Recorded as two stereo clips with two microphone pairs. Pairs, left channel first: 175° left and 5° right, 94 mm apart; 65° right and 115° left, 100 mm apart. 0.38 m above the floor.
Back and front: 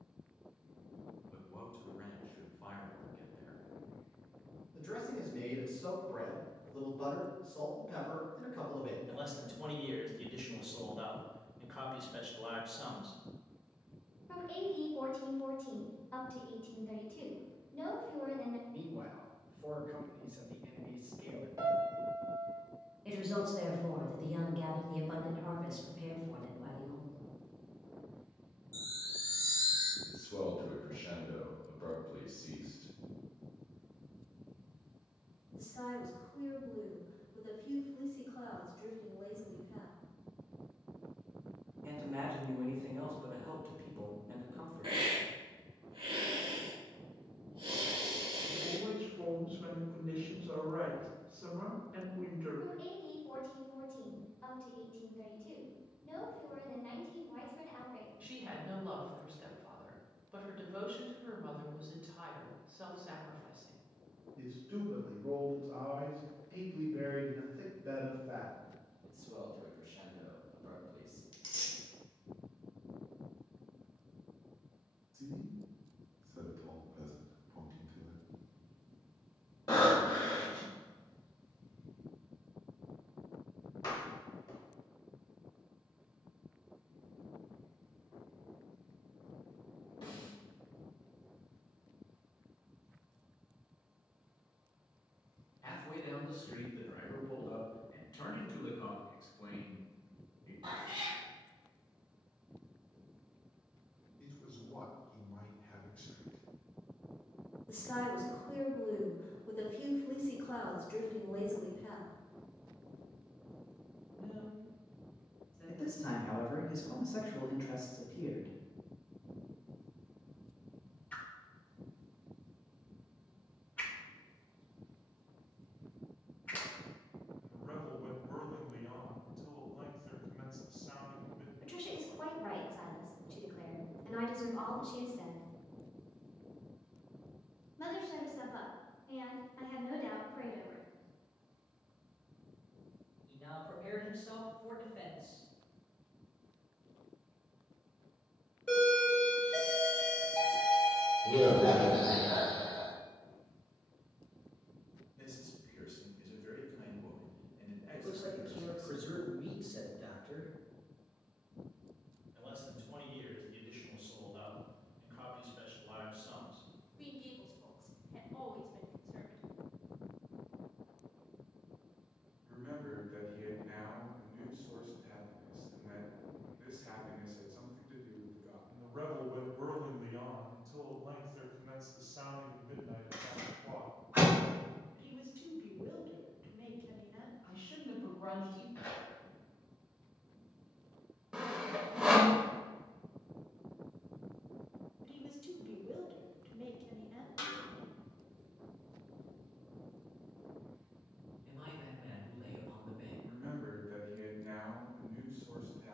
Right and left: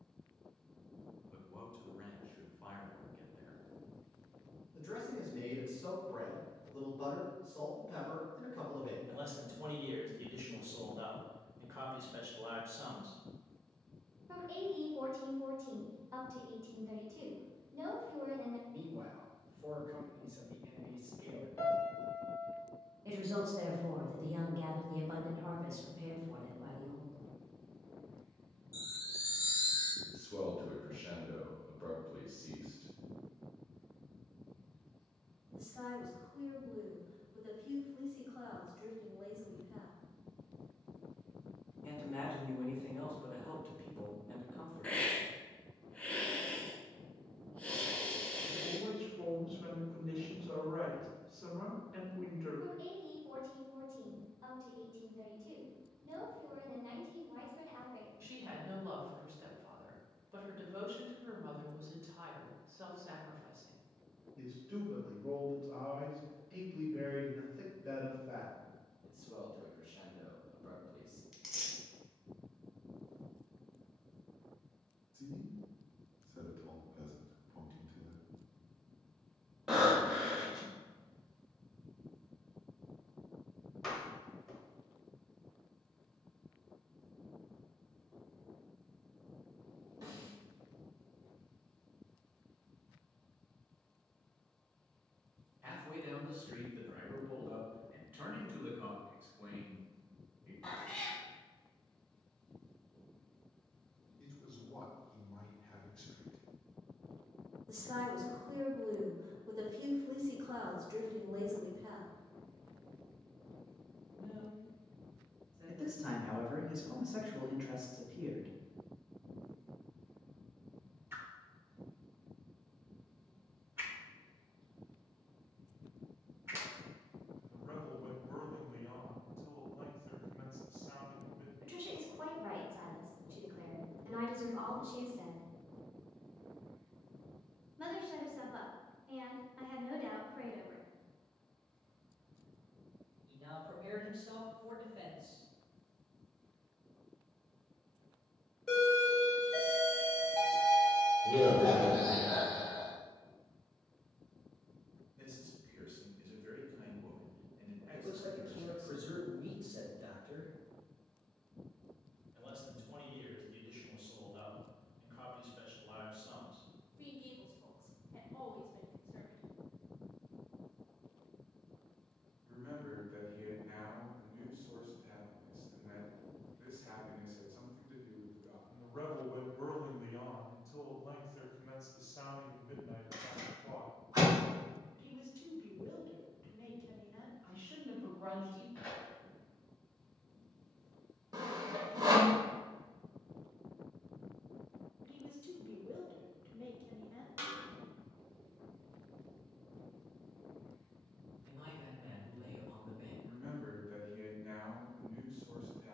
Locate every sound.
1.3 s a man speaking: 130° right, 0.9 m
4.7 s a man speaking: 115° right, 1.4 m
9.1 s a man speaking: 80° left, 1.0 m
14.3 s a woman speaking: 125° left, 1.2 m
18.7 s a man speaking: 55° left, 1.9 m
21.6 s a piano: 20° right, 1.0 m
23.1 s a woman speaking: 75° left, 1.3 m
28.7 s a chime: 25° right, 0.7 m
30.0 s a man speaking: 145° right, 1.0 m
35.5 s a woman speaking: 165° right, 1.9 m
41.8 s a man speaking: 20° right, 1.1 m
44.8 s a hiss: 10° left, 0.6 m
48.4 s a woman speaking: 25° left, 1.3 m
52.6 s a woman speaking: 115° left, 1.5 m
58.2 s a woman speaking: 60° left, 1.1 m
64.4 s a man speaking: 30° left, 1.5 m
69.0 s a man speaking: 35° left, 1.9 m
71.3 s tearing paper: 160° right, 1.1 m
75.1 s a man speaking: 45° left, 1.9 m
79.7 s breathing: 165° right, 1.1 m
83.8 s a door slam: 150° right, 1.0 m
90.0 s a snare drum: 160° left, 1.6 m
95.6 s a man speaking: 175° left, 1.7 m
100.6 s a cat meowing: 15° left, 1.0 m
104.2 s a man speaking: 135° right, 1.2 m
107.7 s a woman speaking: 120° left, 1.0 m
114.1 s a woman speaking: 105° left, 1.5 m
115.7 s a man speaking: 170° right, 1.1 m
121.1 s a whoosh: 125° left, 0.6 m
127.4 s a man speaking: 100° right, 1.1 m
131.6 s a woman speaking: 115° left, 1.1 m
137.8 s a woman speaking: straight behind, 1.1 m
143.3 s a man speaking: 115° left, 1.1 m
148.7 s a doorbell: 140° right, 1.2 m
155.2 s a man speaking: 160° left, 1.1 m
157.9 s a man speaking: 90° left, 1.7 m
162.3 s a man speaking: 45° left, 1.5 m
167.0 s a woman speaking: 90° right, 1.0 m
172.5 s a man speaking: 60° left, 1.5 m
178.7 s a man speaking: 25° right, 1.2 m
183.1 s a rattle: 60° left, 1.8 m
184.9 s a woman speaking: 35° right, 1.6 m
187.4 s a woman speaking: 175° left, 1.8 m
188.8 s tearing paper: 135° right, 1.3 m
191.3 s sawing: 75° left, 0.5 m
195.0 s a woman speaking: 85° right, 0.8 m
197.4 s a snare drum: 165° left, 1.2 m
201.4 s a man speaking: 70° left, 1.7 m
203.2 s a man speaking: 35° left, 1.5 m